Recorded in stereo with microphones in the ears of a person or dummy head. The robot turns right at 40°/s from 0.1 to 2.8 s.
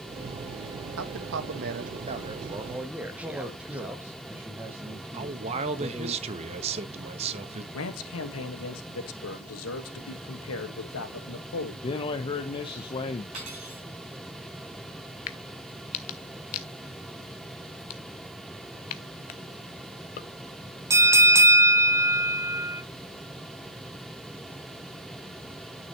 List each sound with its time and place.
1.0 s a man speaking: 80° right, 1.4 m; by 4.0 s 5° right, 1.4 m
3.0 s a man speaking: 10° right (ahead or behind), 1.6 m
5.1 s a man speaking: 35° right (ahead or behind), 1.1 m
7.7 s a man speaking: 75° left (ahead or behind), 2 m
11.8 s a man speaking: 30° left (ahead or behind), 0.7 m
13.3 s cutlery clinking: 40° right (ahead or behind), 4.5 m
15.3 s a crack: 35° left (ahead or behind), 0.6 m
20.9 s a bell: 10° right (ahead or behind), 0.6 m